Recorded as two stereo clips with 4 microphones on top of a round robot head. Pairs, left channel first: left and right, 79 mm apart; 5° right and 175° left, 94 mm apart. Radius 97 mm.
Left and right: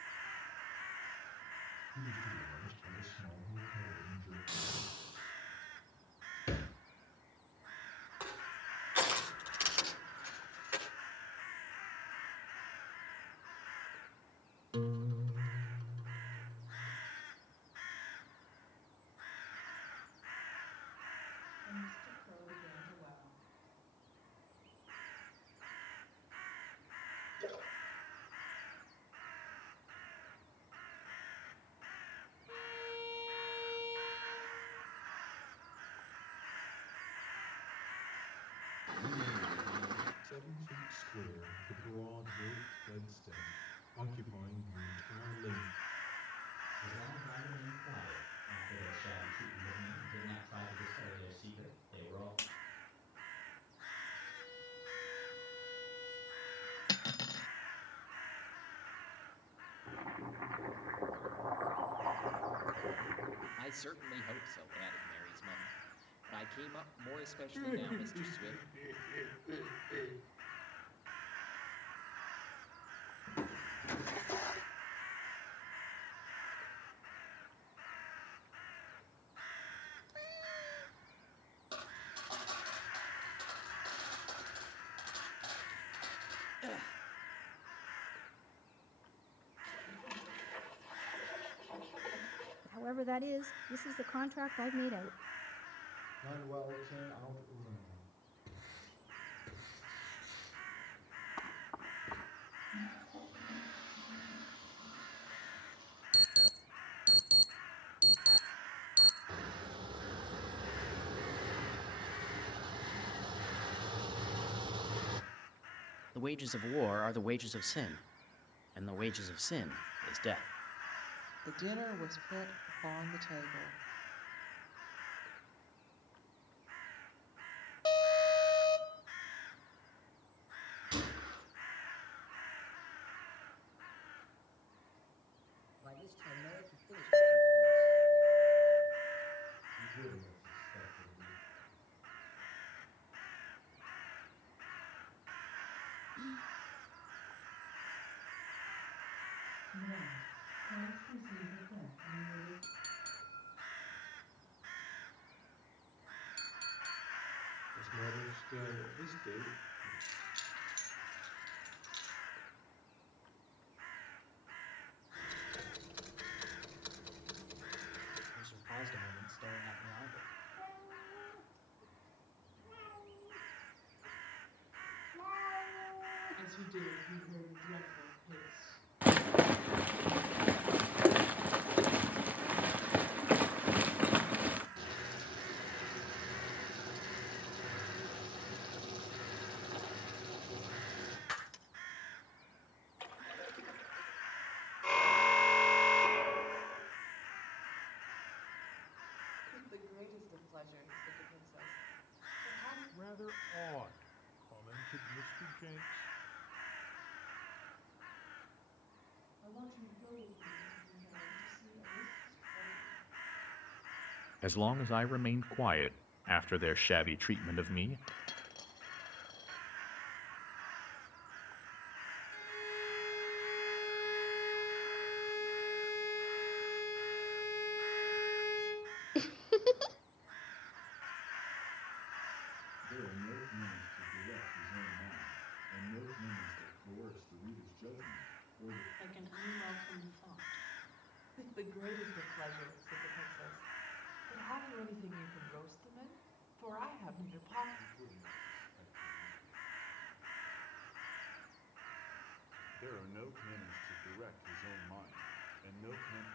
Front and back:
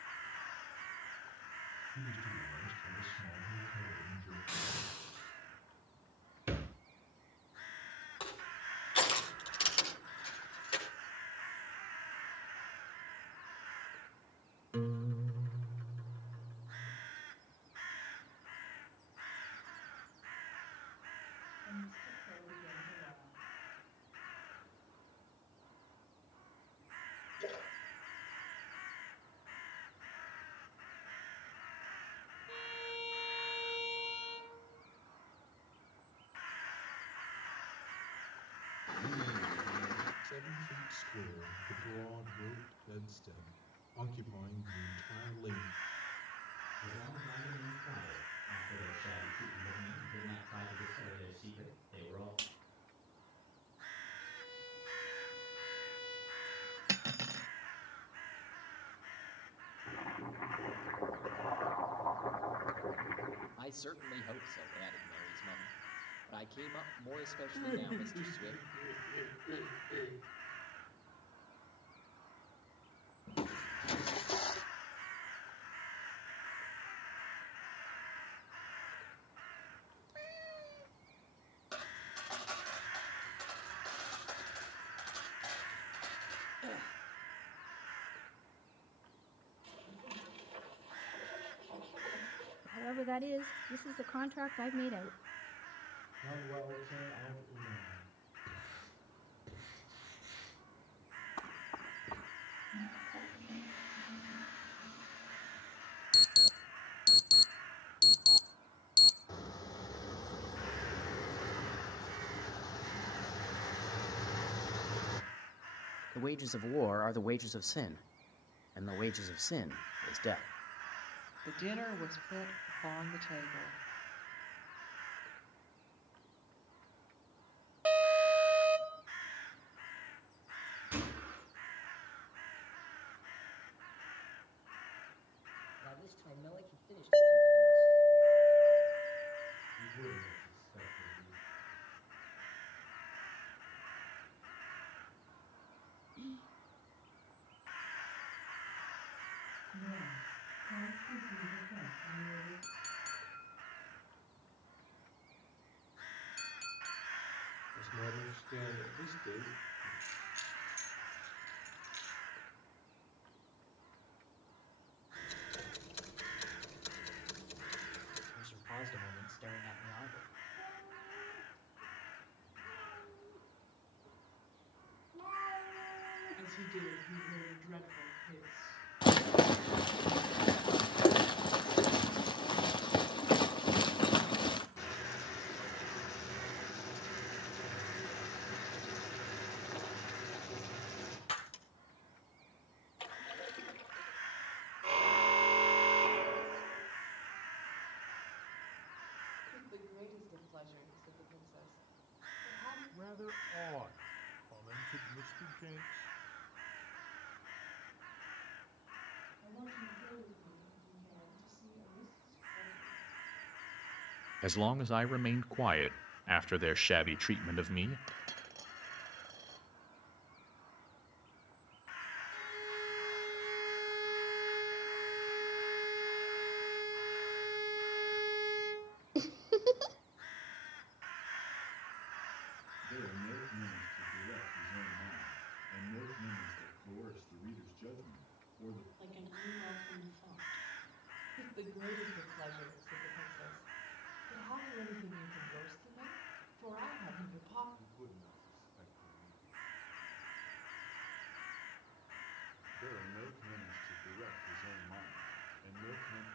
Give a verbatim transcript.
Seven feet square, the broad rope bedstead, occupying the entire length. As long as I remained quiet after those shabby treatment of me and did not try to discover their secret, they were all. I certainly hope so, added Mary's mother. But I came up more especially now, Mister Swift. However that is, this is the contract I've made out. Manuel ten out eleven. The wages of war are the wages of sin, and the wages of sin is death. The dinner was put upon the table. By this time, Noah had finished the You would have suspected it. Now, call to receive request for the order. Must not understand at this date. Mister paused a moment, staring at me oddly. As he did, he heard a dreadful hiss. With the greatest of pleasure, said the princess. But how... Rather odd, commented Mister Jenks. I want you to go with me, if you can, to see a Missus Freddy. As long as I remained quiet after their shabby treatment of me. There are no annals to direct his own mind, and no annals that coerce the reader's judgment, or the... Like an unwelcome thought. With the greatest of pleasure, said the princess. But have you anything you can roast them in? For I have neither pot... You would not suspect it. There are no annals to direct his own mind, and no can...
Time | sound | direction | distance
1.9 | a man speaking | 40° right | 7.5 m
4.5 | a hiss | 80° right | 7.5 m
6.5 | a thud | 120° left | 0.7 m
8.2 | crushing | 25° right | 4 m
14.7 | a guitar | 115° right | 1.0 m
21.6 | a woman speaking | 110° right | 5.5 m
27.4 | a splash | 45° right | 4 m
32.5 | a violin | 20° right | 1.7 m
38.9 | a bird | 55° right | 0.6 m
40.2 | a man speaking | 15° left | 4.5 m
46.8 | a man speaking | 110° right | 8.5 m
52.4 | a clap | 145° left | 1.7 m
54.2 | a violin | 20° left | 1.3 m
56.9 | cutlery clinking | 120° left | 0.6 m
59.9 | boiling | 50° right | 2.0 m
63.6 | a man speaking | 5° left | 1.6 m
67.5 | laughter | straight ahead | 4.5 m
73.3 | crushing | 20° left | 0.5 m
79.9 | a cat meowing | 125° right | 0.9 m
81.7 | a dropped coin | 90° right | 8.5 m
86.6 | a gasp | straight behind | 1.3 m
89.6 | dishes clattering | 175° left | 4 m
92.7 | a woman speaking | 125° right | 0.9 m
96.2 | a man speaking | 130° right | 4 m
98.5 | writing | 130° right | 6 m
101.4 | knocking | straight ahead | 5 m
102.7 | a toilet flushing | 105° right | 9 m
106.1 | an alarm | 20° right | 0.6 m
109.3 | a squeak | 60° right | 0.7 m
116.2 | a man speaking | straight ahead | 0.7 m
121.5 | a woman speaking | 80° right | 1.3 m
127.8 | an alarm | 105° left | 1.1 m
130.9 | a gunshot | 110° right | 2.5 m
135.8 | a man speaking | 30° right | 5 m
137.1 | an alarm | 60° left | 2 m
139.8 | a man speaking | 110° right | 7 m
146.2 | whispering | 115° right | 1.1 m
149.7 | a woman speaking | 110° right | 8.5 m
152.6 | a clink | 95° right | 3.5 m
157.8 | a man speaking | 5° left | 3 m
160.0 | keys jangling | 115° right | 4.5 m
165.2 | ticking | 20° right | 5.5 m
168.3 | a man speaking | 85° right | 2.5 m
170.6 | a cat meowing | 150° right | 5.5 m
176.4 | a woman speaking | 100° right | 6 m
179.0 | a rattle | 25° right | 1.0 m
184.8 | boiling | 70° right | 3.5 m
191.3 | breaking glass | 5° left | 2.0 m
193.0 | a splash | 25° left | 2.5 m
194.8 | a car horn | 175° left | 5 m
199.5 | a woman speaking | 140° right | 4 m
202.9 | a man speaking | 135° left | 0.9 m
209.4 | a woman speaking | 130° right | 10 m
214.4 | a man speaking | 100° left | 0.5 m
218.1 | a dropped coin | 125° left | 1.8 m
222.3 | a violin | 140° left | 1.7 m
229.2 | a giggle | 165° left | 0.8 m
232.8 | a man speaking | 55° right | 9 m
239.0 | a woman speaking | 170° right | 7.5 m
241.4 | a woman speaking | 160° right | 5 m
247.8 | a man speaking | 100° right | 7.5 m
252.8 | a man speaking | 145° right | 2.0 m